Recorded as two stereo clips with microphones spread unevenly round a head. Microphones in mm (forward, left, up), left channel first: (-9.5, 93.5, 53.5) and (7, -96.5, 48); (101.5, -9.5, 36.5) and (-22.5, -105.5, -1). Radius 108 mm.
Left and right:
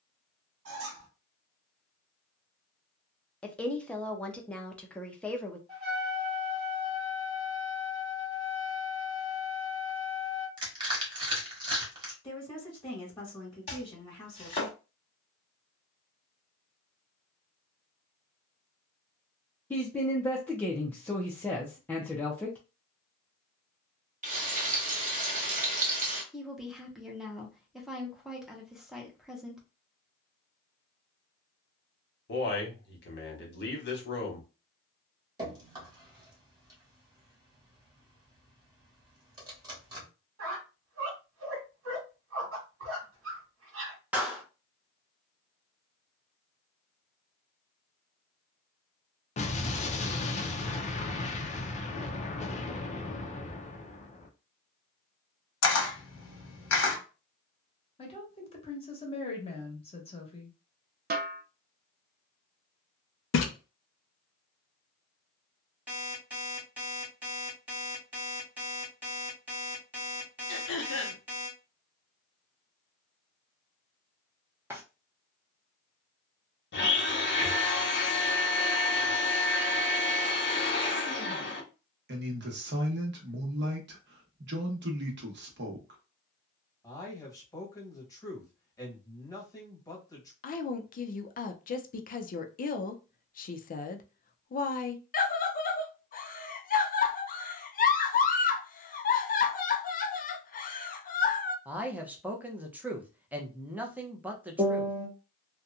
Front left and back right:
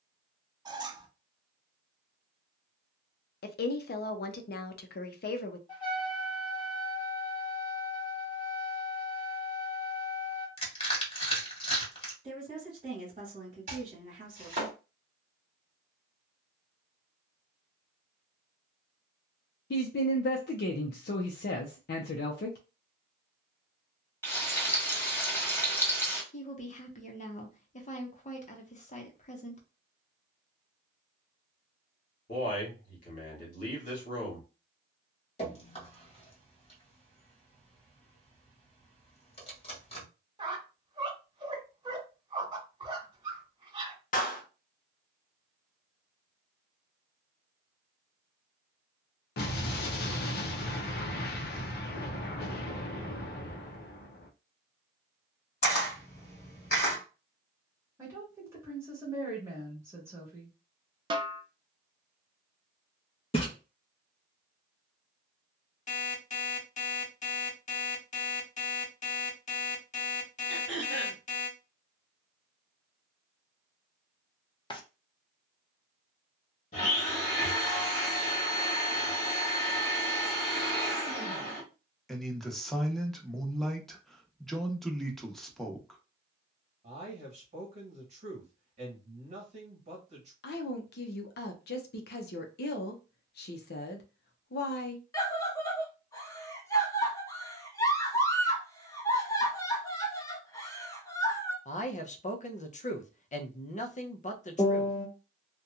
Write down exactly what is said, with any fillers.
If any fellow wanted now to curry favor with There was no such thing as bustle and confusion in a household. He's been investigating, so he says, answered Elphick. He will be happier now, if I am quite out of his sight at present. Boy, he commanded, leave this room. I don't think the prince is a married man, said Sophie. And in the silent moonlight, John Dolittle spoke. I have spoken the truth, and nothing but the truth. I won't give you up just because you're ill, she said. Why? I have spoken the truth, and nothing but the truth.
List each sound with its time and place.
0.7 s a squeak: 75° right, 0.8 m
3.4 s a woman speaking: 10° left, 0.5 m
5.7 s a trumpet: 15° right, 1.5 m
10.6 s crushing: 15° right, 1.4 m
12.2 s a woman speaking: 165° left, 1.4 m
13.7 s chopping: 160° left, 1.2 m
19.7 s a man speaking: 15° left, 0.5 m
24.2 s frying: 45° right, 1.4 m
26.3 s a woman speaking: straight ahead, 0.9 m
32.3 s a man speaking: 90° left, 1.3 m
35.4 s dripping: 15° right, 1.5 m
40.4 s a squeak: 80° right, 1.4 m
44.1 s a clap: 5° right, 0.9 m
49.4 s an explosion: 45° left, 0.6 m
55.6 s a camera shutter: 80° left, 1.1 m
58.0 s a woman speaking: 155° left, 1.2 m
61.1 s a snare drum: 105° right, 0.5 m
63.3 s a splash: 105° left, 0.6 m
65.9 s an alarm clock: straight ahead, 1.2 m
70.5 s throat clearing: 120° left, 0.8 m
74.7 s a drawer: 5° right, 0.6 m
76.7 s a blender: 95° left, 1.2 m
82.1 s a man speaking: 55° right, 0.9 m
86.8 s a man speaking: 170° left, 1.3 m
90.4 s a woman speaking: 60° left, 0.5 m
95.1 s a scream: 115° left, 0.6 m
101.7 s a man speaking: 5° right, 0.6 m
104.6 s a piano: 15° right, 0.7 m